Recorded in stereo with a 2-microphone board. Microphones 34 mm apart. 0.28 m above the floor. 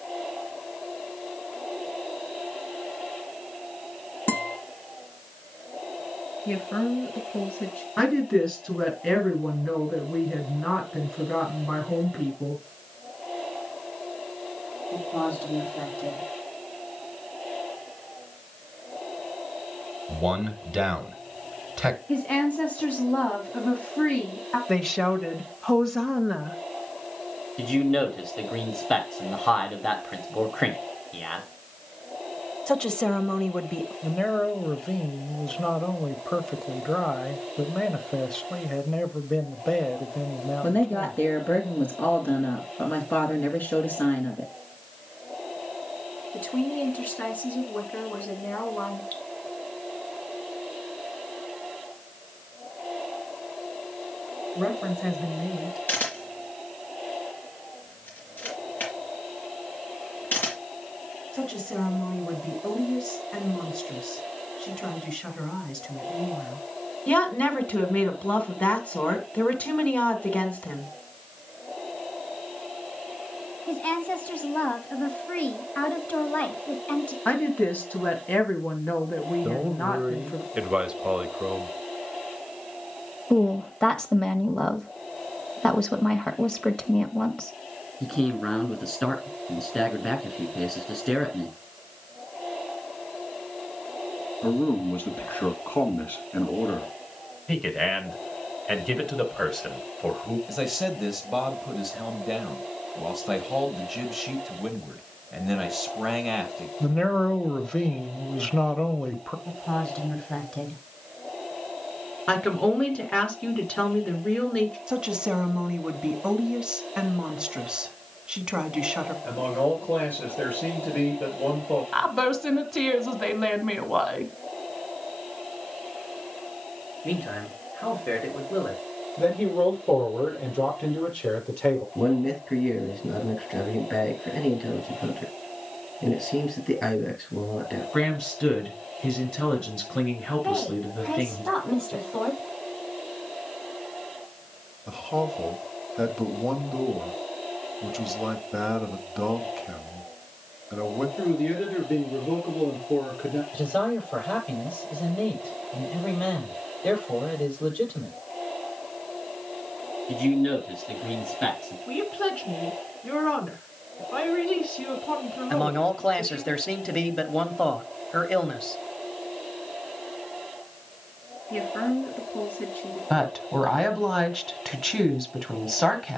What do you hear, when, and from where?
4.3 s a guitar: 60° left (ahead or behind), 1.5 m
6.5 s a woman speaking: 65° left (ahead or behind), 4 m
8.0 s a woman speaking: 20° left (ahead or behind), 4.5 m
14.9 s a woman speaking: 60° left (ahead or behind), 5 m
20.1 s a man speaking: 5° right (ahead or behind), 1.8 m
22.1 s a woman speaking: 40° left (ahead or behind), 2 m
24.7 s a woman speaking: 10° left (ahead or behind), 0.9 m
27.6 s a man speaking: 15° left (ahead or behind), 1.2 m
32.7 s a woman speaking: 20° left (ahead or behind), 0.9 m
34.0 s a man speaking: 15° left (ahead or behind), 0.9 m
40.6 s a woman speaking: 70° left (ahead or behind), 4 m
46.3 s a woman speaking: 55° left (ahead or behind), 3 m
49.1 s dripping: 45° left (ahead or behind), 2.5 m
54.5 s a woman speaking: 20° left (ahead or behind), 2.5 m
55.9 s a camera shutter: 75° left (ahead or behind), 4 m
61.3 s a woman speaking: 30° left (ahead or behind), 5 m
67.1 s a woman speaking: 45° left (ahead or behind), 2.5 m
73.7 s a woman speaking: 45° left (ahead or behind), 1.9 m
77.2 s a woman speaking: 55° left (ahead or behind), 2.5 m
79.4 s a man speaking: 30° right (ahead or behind), 1.0 m
83.3 s a woman speaking: 20° left (ahead or behind), 1.1 m
88.0 s a man speaking: 15° left (ahead or behind), 4.5 m
94.4 s a man speaking: 65° left (ahead or behind), 2.5 m
97.5 s a man speaking: 15° left (ahead or behind), 1.8 m
100.5 s a man speaking: 5° right (ahead or behind), 1.6 m
106.8 s a man speaking: 15° left (ahead or behind), 1.1 m
109.5 s a woman speaking: 25° left (ahead or behind), 1.7 m
112.3 s a woman speaking: 35° left (ahead or behind), 3 m
114.9 s a woman speaking: 25° right (ahead or behind), 1.4 m
119.2 s a man speaking: 65° left (ahead or behind), 5 m
121.9 s a woman speaking: 5° left (ahead or behind), 1.7 m
127.0 s a man speaking: 65° left (ahead or behind), 5 m
129.2 s a man speaking: 40° left (ahead or behind), 6 m
131.9 s a man speaking: 25° left (ahead or behind), 5 m
137.9 s a man speaking: 30° left (ahead or behind), 5 m
140.4 s a woman speaking: 25° left (ahead or behind), 7 m
144.9 s a man speaking: centre (ahead or behind), 1.0 m
151.2 s a man speaking: 45° left (ahead or behind), 4 m
153.5 s a man speaking: 45° left (ahead or behind), 7.5 m
160.1 s a man speaking: 25° left (ahead or behind), 5.5 m
161.9 s a woman speaking: 35° left (ahead or behind), 3.5 m
165.5 s a man speaking: 20° left (ahead or behind), 1.1 m
171.5 s a woman speaking: 65° left (ahead or behind), 4.5 m
173.1 s a woman speaking: 10° left (ahead or behind), 2.0 m